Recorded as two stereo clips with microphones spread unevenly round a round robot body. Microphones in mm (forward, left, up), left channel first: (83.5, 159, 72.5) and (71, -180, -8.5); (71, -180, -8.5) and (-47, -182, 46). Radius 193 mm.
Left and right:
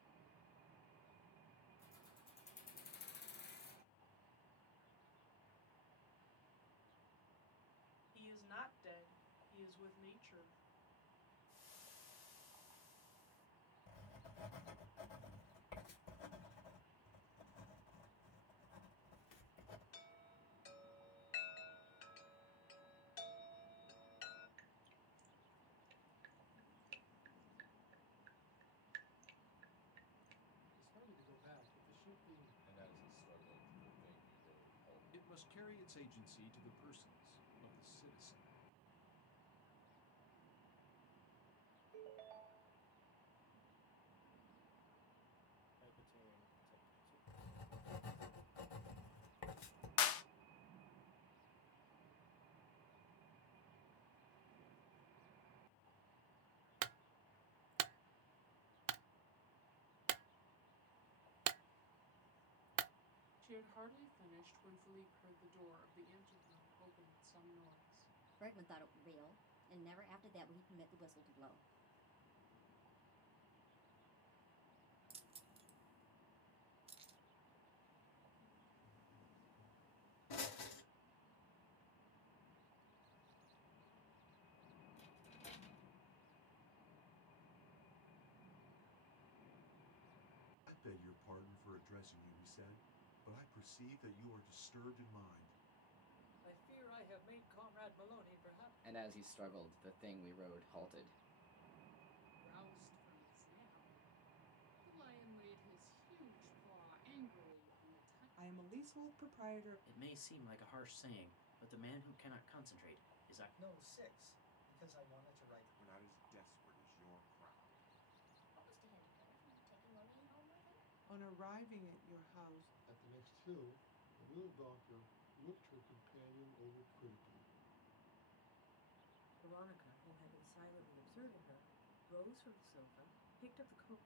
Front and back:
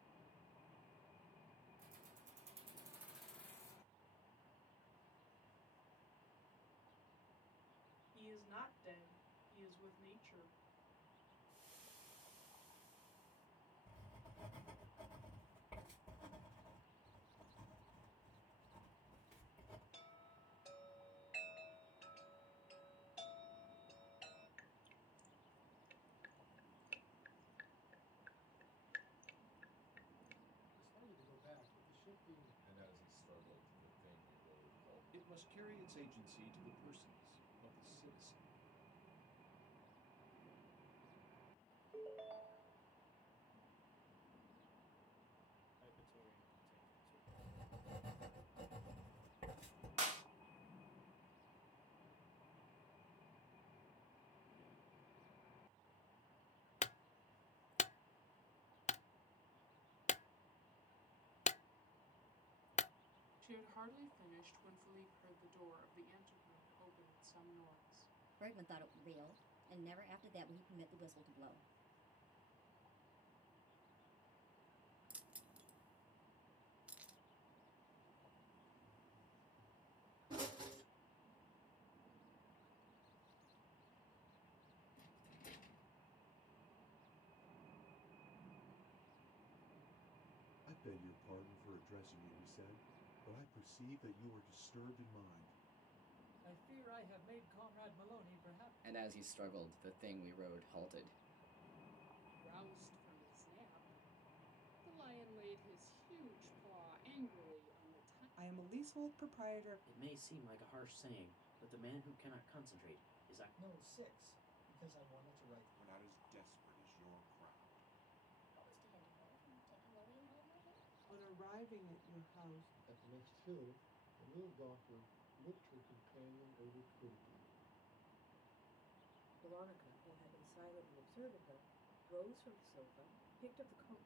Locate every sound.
1.8 s keys jangling: straight behind, 0.9 m; by 3.9 s 15° left, 0.9 m
8.1 s a woman speaking: 85° left, 2 m
11.5 s frying: 110° left, 1.9 m
13.9 s writing: 80° left, 1.8 m
19.9 s a chime: 95° left, 2 m
24.6 s dripping: 105° right, 1.1 m
30.8 s a man speaking: 75° left, 2 m
32.6 s a man speaking: 160° left, 2 m
35.1 s a man speaking: 145° left, 0.8 m
41.9 s a ringtone: 105° right, 1.0 m
45.8 s tearing paper: 10° right, 0.7 m
47.3 s writing: 125° left, 0.8 m
50.0 s a clap: 120° left, 0.6 m
56.8 s a clunk: 50° right, 0.5 m
63.4 s a woman speaking: 170° right, 1.4 m
68.4 s a woman speaking: 160° right, 0.7 m
75.1 s keys jangling: 60° right, 0.7 m
78.8 s a pop: 100° left, 1.3 m
85.0 s a rattle: 15° left, 1.1 m
90.7 s a man speaking: 55° left, 1.6 m
96.4 s a man speaking: 140° left, 1.8 m
98.8 s a man speaking: 165° right, 0.8 m
102.4 s a woman speaking: 130° right, 1.2 m
108.4 s a woman speaking: 135° right, 0.9 m
109.9 s a man speaking: 80° left, 1.4 m
113.6 s a man speaking: 105° left, 2 m
115.8 s a man speaking: 170° right, 0.9 m
118.5 s a woman speaking: 95° left, 2.5 m
121.1 s a woman speaking: 50° left, 1.0 m
122.9 s a man speaking: 135° left, 1.3 m
129.4 s a woman speaking: 125° left, 1.1 m